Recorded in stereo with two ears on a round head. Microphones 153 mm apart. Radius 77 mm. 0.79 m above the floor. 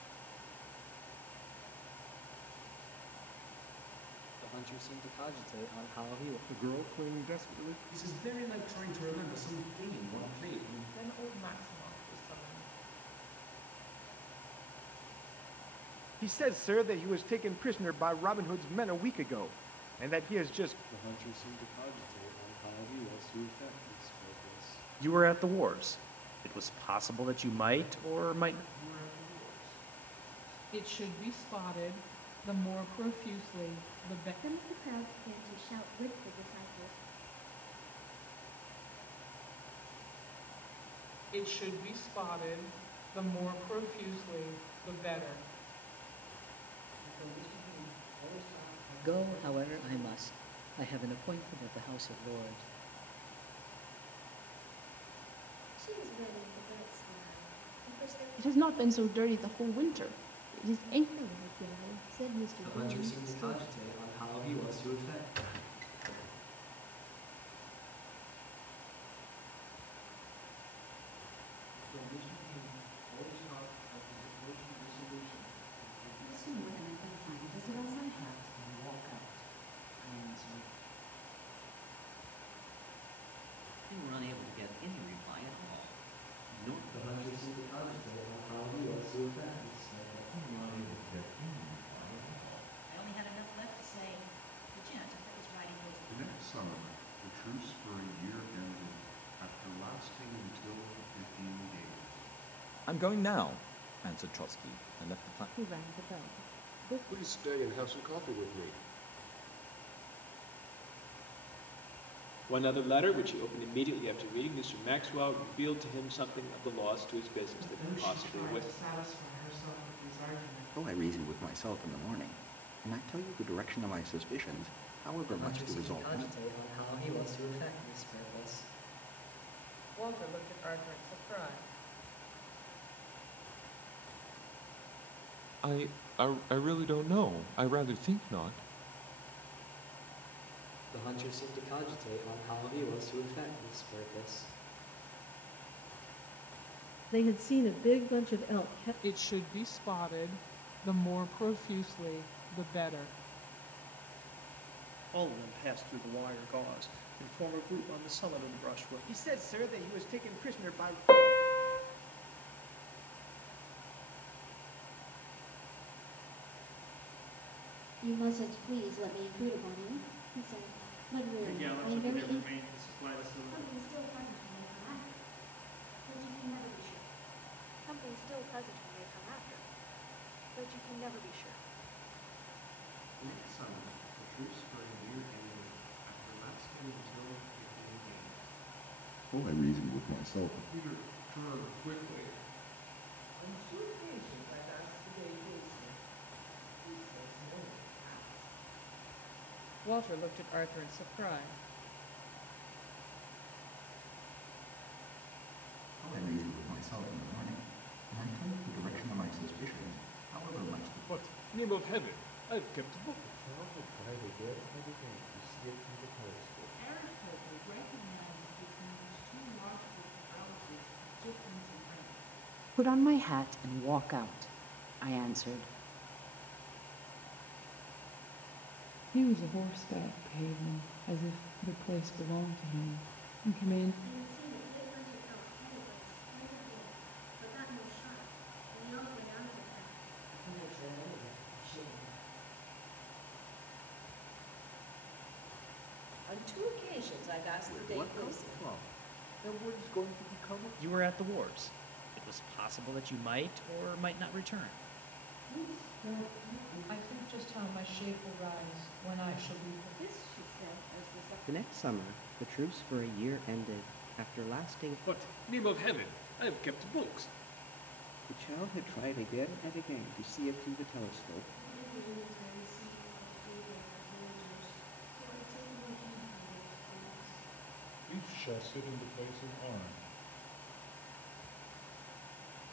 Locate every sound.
4.4 s a man speaking: 40° left (ahead or behind), 2.5 m; by 6.4 s 30° right (ahead or behind), 1.1 m
6.5 s a man speaking: 60° right (ahead or behind), 0.7 m
7.9 s a man speaking: 80° right, 5 m
10.9 s a woman speaking: 20° left (ahead or behind), 4 m
16.2 s a man speaking: 10° right (ahead or behind), 0.6 m
20.9 s a man speaking: 50° left (ahead or behind), 1.6 m
25.0 s a man speaking: 20° right (ahead or behind), 0.7 m
28.7 s a man speaking: 45° right (ahead or behind), 6.5 m
30.7 s a woman speaking: 5° left (ahead or behind), 1.4 m
34.4 s a woman speaking: 55° right (ahead or behind), 1.4 m
41.3 s a woman speaking: 10° left (ahead or behind), 3 m
47.0 s a man speaking: 65° right (ahead or behind), 3.5 m
49.0 s a man speaking: 55° right (ahead or behind), 1.0 m
55.8 s a woman speaking: 70° right (ahead or behind), 3.5 m
58.4 s a woman speaking: 20° right (ahead or behind), 1.0 m
61.1 s a woman speaking: 40° right (ahead or behind), 1.0 m
62.6 s a man speaking: centre (ahead or behind), 7.5 m
65.3 s a squeak: 50° right (ahead or behind), 3.5 m
71.7 s a man speaking: 10° left (ahead or behind), 9 m
76.2 s a woman speaking: 55° right (ahead or behind), 6 m
77.7 s a woman speaking: centre (ahead or behind), 6 m
83.9 s a man speaking: 55° right (ahead or behind), 2 m
86.9 s a man speaking: 15° left (ahead or behind), 7.5 m
90.3 s a man speaking: 70° right (ahead or behind), 4.5 m
92.9 s a man speaking: 55° left (ahead or behind), 6 m
96.1 s a man speaking: 45° right (ahead or behind), 6 m
102.9 s a man speaking: 15° left (ahead or behind), 0.6 m
105.6 s a woman speaking: 20° right (ahead or behind), 1.0 m
107.1 s a man speaking: 25° right (ahead or behind), 2.0 m
112.5 s a man speaking: 35° left (ahead or behind), 2.0 m
117.6 s a woman speaking: 80° right, 5 m
120.8 s a man speaking: 5° right (ahead or behind), 1.2 m
125.3 s a man speaking: 75° left (ahead or behind), 3 m
130.0 s a woman speaking: 10° left (ahead or behind), 3.5 m
135.6 s a man speaking: 30° right (ahead or behind), 0.5 m
140.9 s a man speaking: 30° left (ahead or behind), 2.5 m
147.1 s a woman speaking: 45° left (ahead or behind), 0.8 m
149.0 s a woman speaking: 20° left (ahead or behind), 0.5 m
155.1 s a man speaking: 60° right (ahead or behind), 1.4 m
159.1 s a man speaking: 55° right (ahead or behind), 1.4 m
161.1 s a piano: 20° left (ahead or behind), 1.1 m
168.0 s a woman speaking: 25° right (ahead or behind), 1.8 m
171.4 s a man speaking: 70° right (ahead or behind), 8 m
173.5 s a woman speaking: 20° right (ahead or behind), 9 m
177.9 s a woman speaking: 5° right (ahead or behind), 1.9 m
183.2 s a man speaking: 75° right (ahead or behind), 6 m
189.3 s a man speaking: 55° left (ahead or behind), 1.0 m
190.7 s a man speaking: 80° right, 6.5 m
193.4 s a woman speaking: 70° right (ahead or behind), 4 m
199.8 s a woman speaking: 45° left (ahead or behind), 0.9 m
206.0 s a man speaking: 25° right (ahead or behind), 6.5 m
211.1 s a man speaking: 20° left (ahead or behind), 1.1 m
213.2 s a man speaking: 25° right (ahead or behind), 2.5 m
216.8 s a woman speaking: 45° left (ahead or behind), 8 m
222.8 s a woman speaking: 15° right (ahead or behind), 1.0 m
229.1 s a woman speaking: 40° left (ahead or behind), 1.0 m
234.0 s a woman speaking: 65° right (ahead or behind), 9 m
240.3 s a man speaking: 60° right (ahead or behind), 9 m
246.3 s a woman speaking: 45° right (ahead or behind), 4 m
247.7 s a man speaking: 20° left (ahead or behind), 1.9 m
250.8 s a man speaking: 45° right (ahead or behind), 0.7 m
255.5 s a woman speaking: 25° right (ahead or behind), 6 m
256.9 s a woman speaking: 30° right (ahead or behind), 5 m
260.0 s a woman speaking: 60° right (ahead or behind), 1.7 m
261.5 s a man speaking: 40° right (ahead or behind), 0.6 m
265.1 s a man speaking: 70° left (ahead or behind), 1.1 m
268.3 s a man speaking: 35° left (ahead or behind), 1.2 m
271.6 s a woman speaking: 10° left (ahead or behind), 9.5 m
278.1 s a man speaking: 40° left (ahead or behind), 3 m